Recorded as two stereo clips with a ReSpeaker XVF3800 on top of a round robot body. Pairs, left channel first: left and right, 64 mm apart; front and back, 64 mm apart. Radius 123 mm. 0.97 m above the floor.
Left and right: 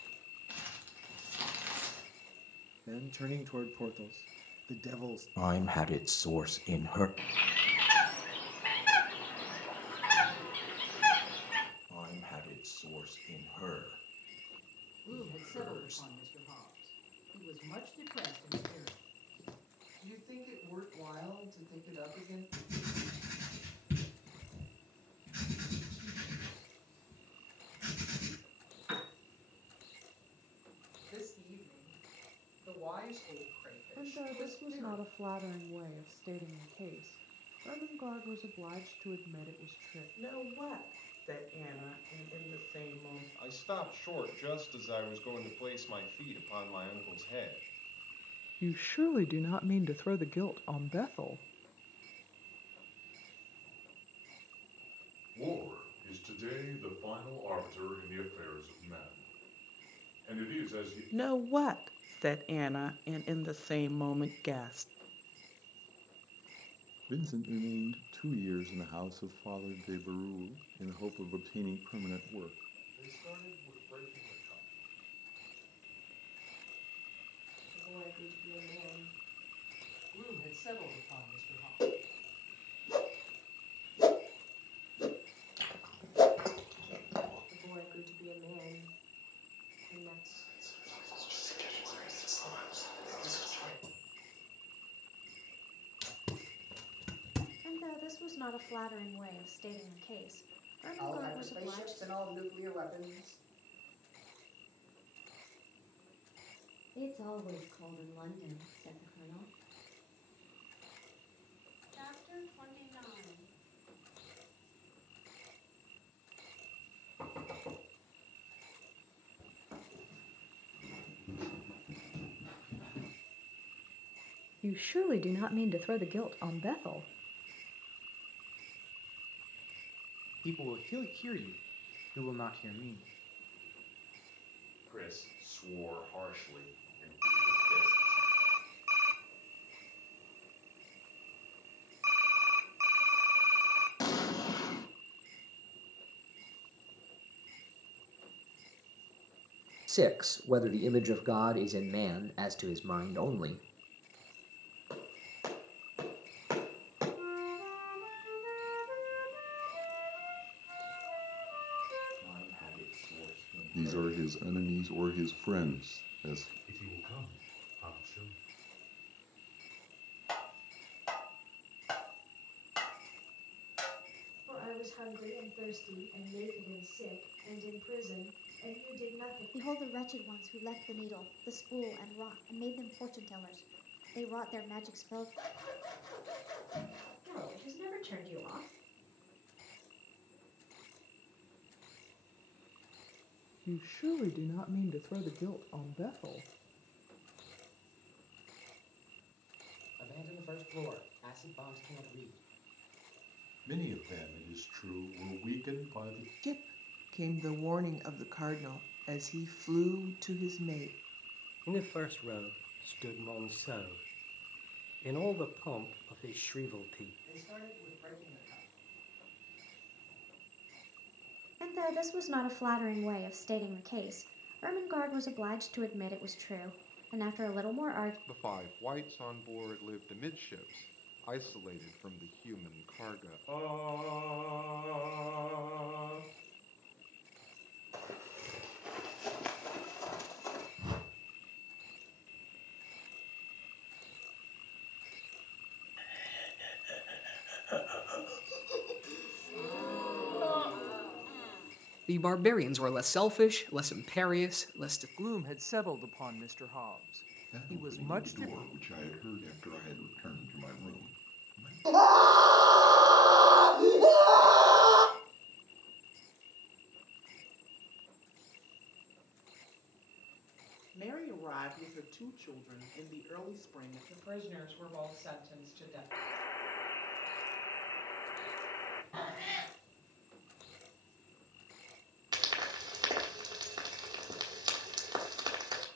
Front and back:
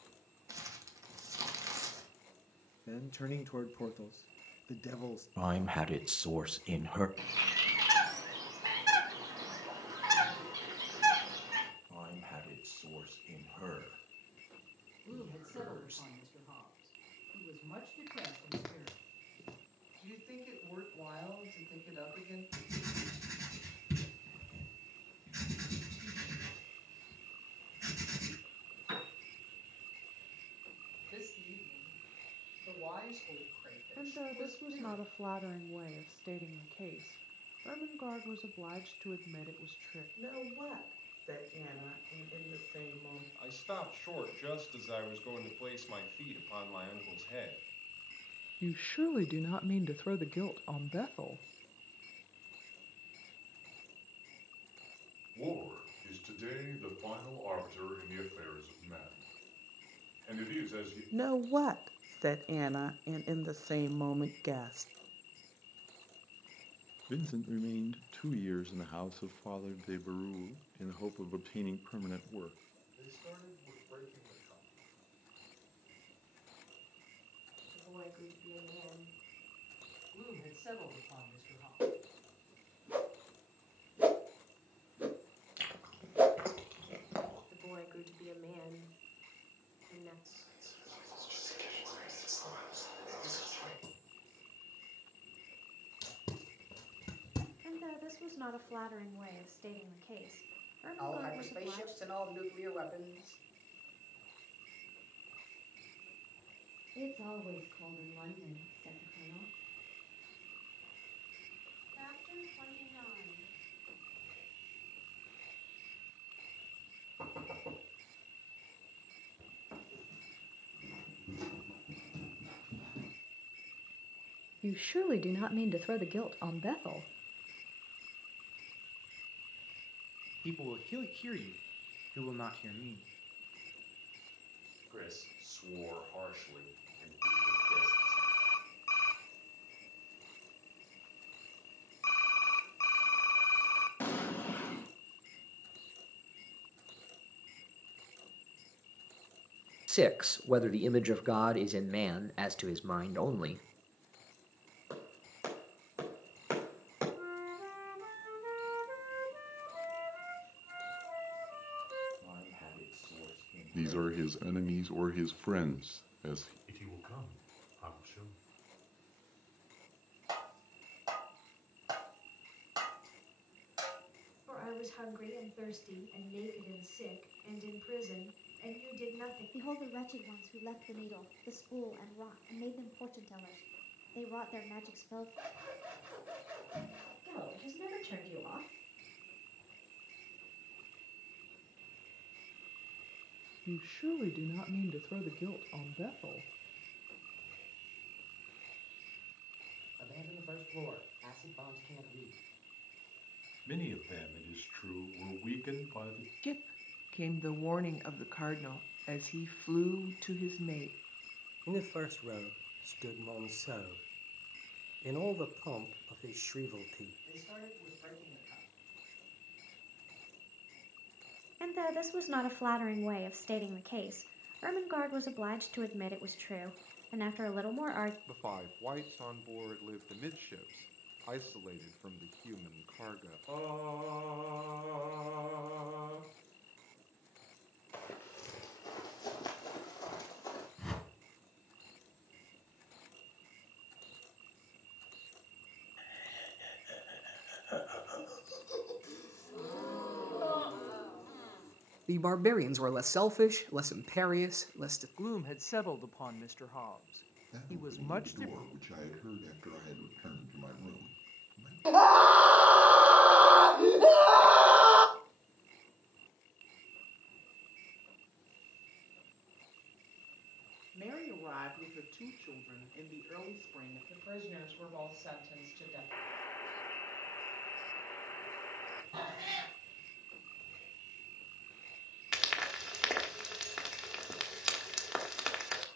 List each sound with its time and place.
0.5 s crumpling: 155° right, 2 m
2.9 s a man speaking: 50° right, 0.6 m
5.4 s a man speaking: 105° left, 0.7 m
7.2 s a bird: 155° left, 2.0 m
11.9 s a man speaking: 125° left, 2.0 m
15.1 s a woman speaking: 110° left, 1.8 m
18.1 s a crack: 90° left, 0.6 m
20.0 s a woman speaking: 115° right, 5.5 m
22.5 s writing: 145° right, 6.5 m
28.9 s a piano: 165° right, 5 m
31.1 s a woman speaking: 165° right, 5 m
34.0 s a woman speaking: 105° right, 0.8 m
40.1 s a woman speaking: 130° left, 4 m
43.4 s a man speaking: 85° left, 2.0 m
48.6 s a woman speaking: 50° left, 0.5 m
55.4 s a man speaking: 135° right, 5.5 m
61.1 s a woman speaking: 175° right, 0.6 m
67.1 s a man speaking: 75° right, 0.7 m
73.0 s a man speaking: 140° right, 6 m
77.7 s a woman speaking: 155° right, 6 m
80.1 s a woman speaking: 105° left, 2.5 m
81.8 s a whoosh: 110° left, 1.1 m
85.6 s chewing: 135° right, 0.8 m
87.5 s a woman speaking: 105° right, 2.5 m
90.2 s whispering: 125° left, 2.5 m
93.8 s a dropped coin: 155° right, 4.5 m
96.0 s tape being pulled: 5° left, 0.8 m
97.6 s a woman speaking: 125° left, 1.5 m
101.0 s a man speaking: 110° right, 3.5 m
107.0 s a woman speaking: 105° left, 1.6 m
112.0 s a woman speaking: 150° right, 7 m
117.2 s knocking: 175° right, 4.5 m
119.4 s footsteps: 140° right, 4 m; by 123.1 s 155° left, 2.5 m
124.6 s a woman speaking: 130° right, 0.9 m
130.4 s a man speaking: 85° left, 1.3 m
134.9 s a man speaking: 150° left, 4 m
137.2 s typing on a keyboard: 45° right, 1.0 m
144.0 s an explosion: 60° left, 0.7 m
149.9 s a man speaking: 105° right, 0.5 m
154.9 s a clap: 140° right, 4 m
157.2 s a flute: 130° right, 1.4 m
162.2 s a man speaking: 170° right, 1.7 m
163.7 s a man speaking: 110° right, 0.6 m
166.7 s a man speaking: 125° right, 4 m
170.3 s tapping: 170° left, 3 m
174.5 s a woman speaking: 105° right, 4 m
179.5 s a woman speaking: 50° left, 1.4 m
185.4 s scissors: 115° left, 3 m
187.2 s a woman speaking: 160° right, 5 m
193.7 s a woman speaking: 95° left, 0.8 m
200.0 s a man speaking: 115° left, 3 m
203.7 s a man speaking: 65° right, 1.3 m
206.4 s a woman speaking: 70° right, 0.8 m
211.7 s a man speaking: 150° left, 0.9 m
217.2 s a man speaking: 150° right, 7 m
221.6 s a woman speaking: 125° right, 1.2 m
228.3 s a man speaking: 140° left, 0.8 m
233.5 s singing: 140° left, 2.5 m
237.9 s running footsteps: 60° right, 1.3 m; by 240.7 s 50° left, 1.8 m
240.8 s a whoosh: 90° right, 2 m
246.0 s laughter: 40° left, 1.9 m
249.0 s a gasp: 40° left, 1.9 m
252.1 s a man speaking: 175° right, 0.6 m
255.2 s a woman speaking: 50° right, 0.5 m
257.5 s a man speaking: 165° left, 1.9 m
261.9 s a scream: 115° right, 0.8 m
270.9 s a woman speaking: 115° left, 2 m
274.1 s a woman speaking: 160° right, 5.5 m
276.1 s a buzzer: 50° left, 0.7 m
279.1 s a cat meowing: 165° left, 3.5 m
282.3 s frying: 100° right, 1.6 m